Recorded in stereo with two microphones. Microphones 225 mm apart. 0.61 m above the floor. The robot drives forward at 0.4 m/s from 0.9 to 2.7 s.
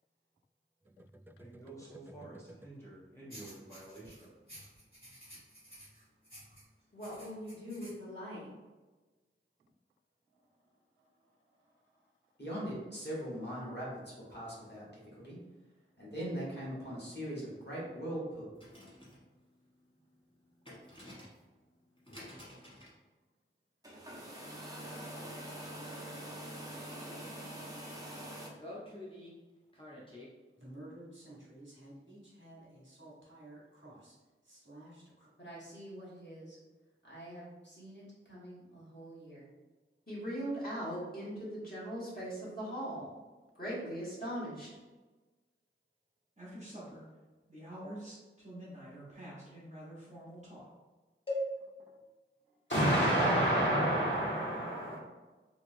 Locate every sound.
1.4 s a man speaking: 15° left (ahead or behind), 0.9 m; by 4.3 s 10° left (ahead or behind), 1.4 m
3.3 s writing: 45° left (ahead or behind), 1.8 m
6.9 s a woman speaking: 55° left (ahead or behind), 1.5 m
12.4 s a man speaking: 50° left (ahead or behind), 1.1 m
18.6 s a rattle: 25° left (ahead or behind), 0.9 m
23.8 s a hair dryer: 15° right (ahead or behind), 0.5 m
28.6 s a man speaking: 25° left (ahead or behind), 0.6 m
30.6 s a man speaking: 55° right (ahead or behind), 1.0 m
35.4 s a woman speaking: 50° left (ahead or behind), 1.1 m
40.1 s a woman speaking: 40° left (ahead or behind), 1.3 m
46.4 s a man speaking: 30° right (ahead or behind), 0.9 m
51.3 s a cowbell: 25° left (ahead or behind), 0.6 m
52.7 s an explosion: 55° left (ahead or behind), 1.2 m